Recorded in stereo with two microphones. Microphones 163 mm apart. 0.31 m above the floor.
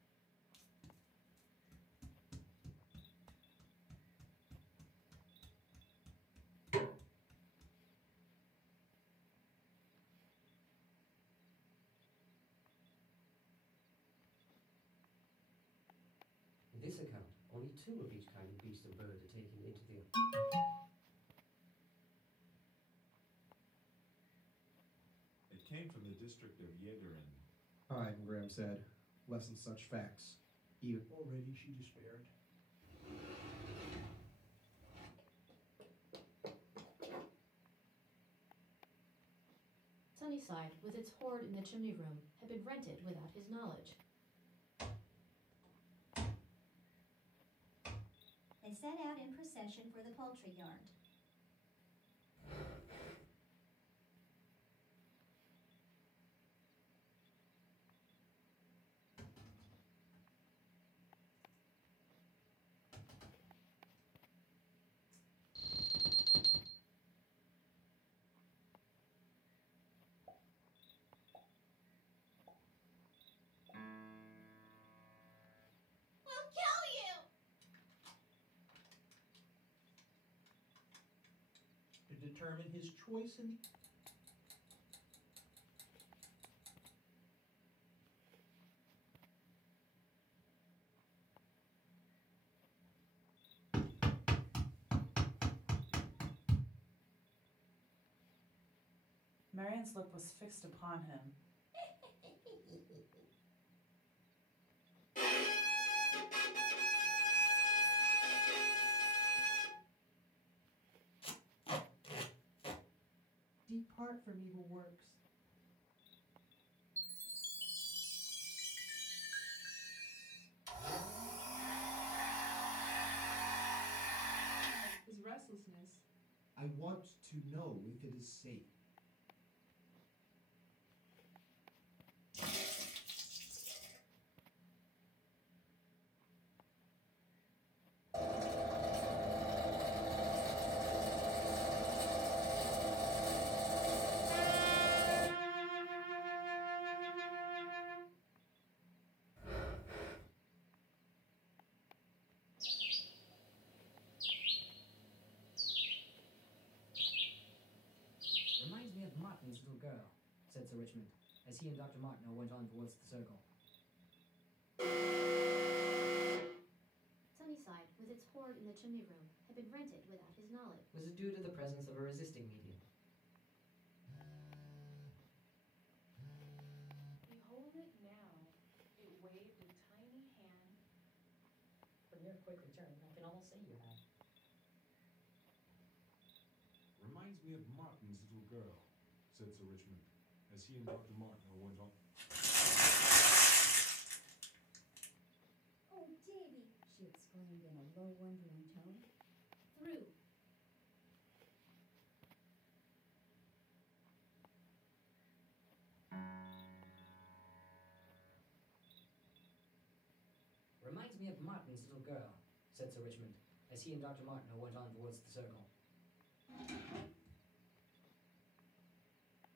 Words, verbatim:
In this account, only two of each kind of beast and bird are taken into the It came from the district of Yedrin. Aye, Graham said. Less than such facts. Even already she despaired. Sunnyside, with its hoard in the chimney room, had been rented without his knowledge. They set out in procession for the poultry yard. Determine his choice in the... Marian's look was fixed upon him. Depart from evil works. His restlessness. I want to know if it is safe. Reminds me of Martin's little girl, said Sir Richmond, as he and Doctor Martineau went on towards the circle. Sunnyside, with its hoard in the chimney room, had been rented without his knowledge. Was it due to the presence of a resisting medium? Behold it now. It waved a tiny hand. From your quick return, I can almost say you have. Reminds me of Martin's little girl, said Sir Richmond, as he and Doctor Martineau went on. Oh, Davy, she exclaimed in a low, wondering tone. Through. Reminds me of Martin's little girl, said Sir Richmond, as he and Doctor Martineau went on towards the circle.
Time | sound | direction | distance
0.5 | tape being pulled | centre (ahead or behind) | 0.8 m
6.7 | a snare drum | 45° left (ahead or behind) | 1.4 m
16.7 | a man speaking | 30° right (ahead or behind) | 1.4 m
20.1 | an alarm | 25° left (ahead or behind) | 0.7 m
25.5 | a man speaking | 25° left (ahead or behind) | 1.0 m
27.9 | a man speaking | 10° left (ahead or behind) | 0.8 m
31.1 | a man speaking | 25° right (ahead or behind) | 1.3 m
32.8 | a sliding door | 45° right (ahead or behind) | 1.1 m
35.2 | running footsteps | 25° right (ahead or behind) | 1.0 m
40.2 | a woman speaking | 30° right (ahead or behind) | 0.9 m
44.8 | an alarm clock | 5° right (ahead or behind) | 1.2 m
48.6 | a woman speaking | centre (ahead or behind) | 1.6 m
52.4 | breathing | 35° left (ahead or behind) | 0.7 m
59.2 | a clunk | 20° left (ahead or behind) | 1.8 m
65.5 | an alarm | 20° left (ahead or behind) | 0.7 m
70.3 | a pop | 35° right (ahead or behind) | 0.7 m
73.7 | a piano | 80° left | 1.2 m
76.3 | a shout | 30° right (ahead or behind) | 1.5 m
77.6 | crushing | 35° left (ahead or behind) | 1.6 m
82.1 | a man speaking | 30° right (ahead or behind) | 1.4 m
83.6 | ticking | 35° right (ahead or behind) | 0.7 m
93.7 | hammering | 5° left (ahead or behind) | 1.7 m
99.5 | a woman speaking | 15° right (ahead or behind) | 1.4 m
101.7 | laughter | 25° right (ahead or behind) | 0.9 m
105.2 | a violin | 50° left (ahead or behind) | 1.0 m
111.2 | tape being pulled | 30° left (ahead or behind) | 0.6 m
113.7 | a woman speaking | 35° right (ahead or behind) | 1.9 m
117.0 | a chime | 15° left (ahead or behind) | 0.6 m
120.7 | a blender | 25° right (ahead or behind) | 1.6 m
125.1 | a woman speaking | 40° right (ahead or behind) | 1.8 m
126.6 | a man speaking | 40° right (ahead or behind) | 1.9 m
132.3 | a crack | 40° right (ahead or behind) | 0.9 m
138.1 | a drill | 20° right (ahead or behind) | 1.5 m
144.3 | a trumpet | 20° left (ahead or behind) | 1.0 m
149.4 | breathing | 10° left (ahead or behind) | 1.3 m
152.6 | a bird | 20° left (ahead or behind) | 1.3 m
158.6 | a man speaking | 15° left (ahead or behind) | 0.9 m
164.8 | an alarm | 25° left (ahead or behind) | 1.7 m
167.3 | a woman speaking | 15° right (ahead or behind) | 1.0 m
170.9 | a man speaking | 15° left (ahead or behind) | 2.0 m
174.1 | a phone buzzing | 10° right (ahead or behind) | 1.8 m
177.3 | a woman speaking | 5° right (ahead or behind) | 1.3 m
182.1 | a man speaking | 20° right (ahead or behind) | 1.7 m
187.0 | a man speaking | 20° right (ahead or behind) | 1.6 m
190.9 | crumpling | 15° left (ahead or behind) | 1.0 m
195.9 | a woman speaking | 20° right (ahead or behind) | 1.1 m
199.7 | a woman speaking | 15° left (ahead or behind) | 1.4 m
206.1 | a piano | 85° right | 0.6 m
210.8 | a man speaking | 25° left (ahead or behind) | 1.5 m
216.5 | a drawer | 15° right (ahead or behind) | 1.2 m